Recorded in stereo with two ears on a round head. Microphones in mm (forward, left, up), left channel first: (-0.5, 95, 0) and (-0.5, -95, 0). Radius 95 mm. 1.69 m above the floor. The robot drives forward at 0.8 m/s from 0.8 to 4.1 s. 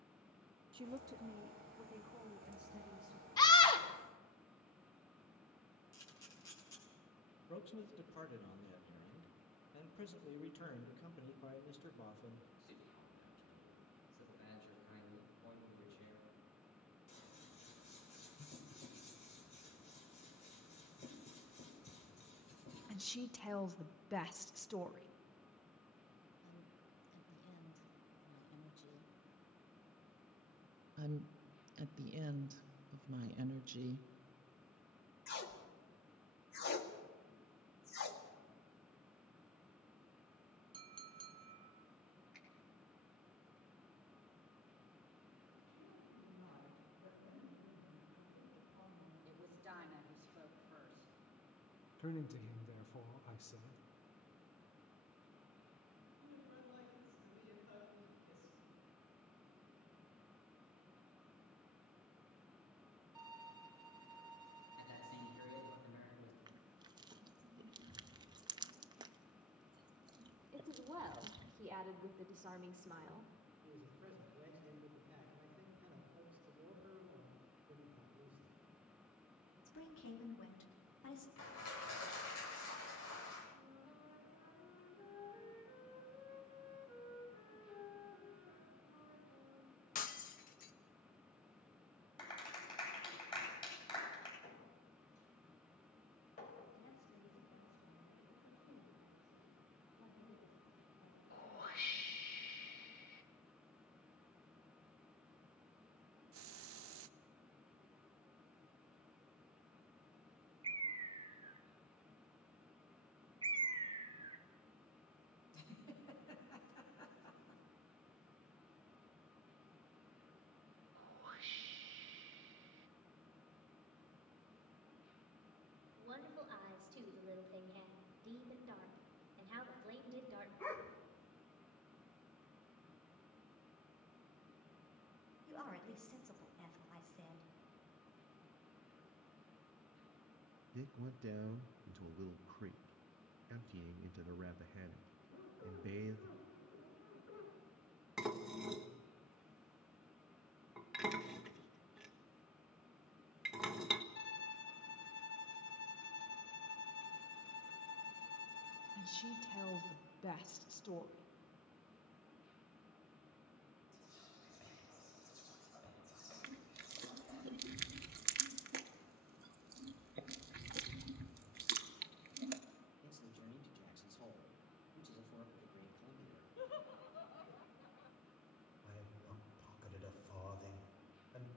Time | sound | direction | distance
0.7 | a woman speaking | 25° right (ahead or behind) | 0.6 m
3.4 | a scream | 20° left (ahead or behind) | 1.9 m
5.9 | a camera shutter | 15° left (ahead or behind) | 5 m
7.5 | a man speaking | 30° left (ahead or behind) | 2.5 m
12.6 | a man speaking | 50° left (ahead or behind) | 7.5 m
17.1 | scissors | 35° left (ahead or behind) | 4.5 m
22.9 | a woman speaking | centre (ahead or behind) | 0.7 m
26.4 | a woman speaking | 30° left (ahead or behind) | 1.8 m
31.0 | a woman speaking | 40° right (ahead or behind) | 0.7 m
35.3 | tape being pulled | 50° left (ahead or behind) | 2 m
40.7 | a clink | 25° right (ahead or behind) | 0.8 m
42.3 | a finger snap | centre (ahead or behind) | 4 m
45.5 | a woman speaking | 85° left | 7 m
49.2 | a woman speaking | 10° right (ahead or behind) | 5 m
52.0 | a man speaking | 30° left (ahead or behind) | 1.3 m
56.2 | a man speaking | 75° left (ahead or behind) | 9.5 m
63.1 | a violin | 20° right (ahead or behind) | 1.6 m
64.8 | a man speaking | 90° left | 4.5 m
66.5 | crushing | 20° right (ahead or behind) | 0.6 m
70.5 | a woman speaking | 10° right (ahead or behind) | 1.4 m
73.6 | a man speaking | 5° right (ahead or behind) | 5.5 m
79.7 | a woman speaking | 60° left (ahead or behind) | 4.5 m
81.4 | crushing | 80° left | 10 m
83.5 | a flute | 50° left (ahead or behind) | 5.5 m
90.0 | breaking glass | 40° left (ahead or behind) | 1.2 m
92.2 | a clap | 25° left (ahead or behind) | 9.5 m
94.4 | a clink | 40° left (ahead or behind) | 5.5 m
96.7 | a woman speaking | 50° left (ahead or behind) | 7 m
101.3 | a whoosh | 45° left (ahead or behind) | 2.5 m
106.3 | a hiss | 70° right (ahead or behind) | 0.7 m
110.6 | a bird | 25° right (ahead or behind) | 1.0 m
115.5 | a giggle | 20° left (ahead or behind) | 5.5 m
121.0 | a whoosh | 60° right (ahead or behind) | 0.7 m
126.0 | a woman speaking | 25° right (ahead or behind) | 3 m
130.6 | a dog barking | 10° left (ahead or behind) | 2 m
135.5 | a woman speaking | 5° left (ahead or behind) | 2.5 m
140.7 | a man speaking | 55° right (ahead or behind) | 0.5 m
145.3 | a squeak | 60° left (ahead or behind) | 5.5 m
148.2 | dishes clattering | 5° right (ahead or behind) | 1.4 m
154.2 | a violin | 55° left (ahead or behind) | 1.4 m
158.9 | a woman speaking | 25° left (ahead or behind) | 1.3 m
163.9 | whispering | 20° left (ahead or behind) | 5 m
166.4 | crushing | 45° right (ahead or behind) | 0.9 m
173.0 | a man speaking | 25° left (ahead or behind) | 2.5 m
176.6 | laughter | 55° left (ahead or behind) | 0.8 m
178.8 | a man speaking | 25° left (ahead or behind) | 6.5 m